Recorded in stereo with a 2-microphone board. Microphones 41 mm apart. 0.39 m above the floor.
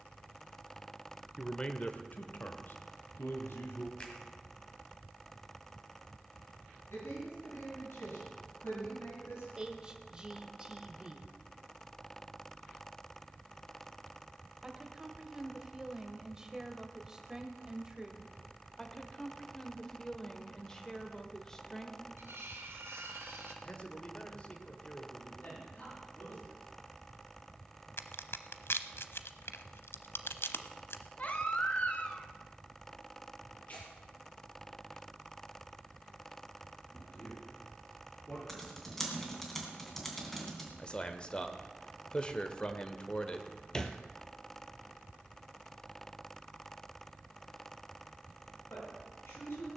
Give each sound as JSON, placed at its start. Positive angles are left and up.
{"t": 1.4, "sound": "a man speaking", "side_deg": 10, "distance_m": 0.8}
{"t": 4.0, "sound": "a finger snap", "side_deg": 25, "distance_m": 1.9}
{"t": 6.9, "sound": "a woman speaking", "side_deg": 80, "distance_m": 6.5}
{"t": 9.6, "sound": "a woman speaking", "side_deg": -20, "distance_m": 1.2}
{"t": 14.6, "sound": "a woman speaking", "side_deg": -15, "distance_m": 1.4}
{"t": 18.8, "sound": "a woman speaking", "side_deg": 15, "distance_m": 1.3}
{"t": 22.2, "sound": "cutlery clinking", "side_deg": -80, "distance_m": 1.6}
{"t": 23.6, "sound": "a man speaking", "side_deg": 30, "distance_m": 1.6}
{"t": 25.4, "sound": "a man speaking", "side_deg": 50, "distance_m": 6.0}
{"t": 28.0, "sound": "a crack", "side_deg": 70, "distance_m": 0.5}
{"t": 31.2, "sound": "a baby crying", "side_deg": 40, "distance_m": 1.1}
{"t": 33.7, "sound": "tearing paper", "side_deg": 35, "distance_m": 3.5}
{"t": 36.8, "sound": "a man speaking", "side_deg": 40, "distance_m": 5.0}
{"t": 38.5, "sound": "typing on a keyboard", "side_deg": 10, "distance_m": 2.5}
{"t": 40.8, "sound": "a man speaking", "side_deg": 25, "distance_m": 1.0}
{"t": 43.7, "sound": "a thud", "side_deg": 15, "distance_m": 0.9}
{"t": 48.7, "sound": "a woman speaking", "side_deg": 80, "distance_m": 7.0}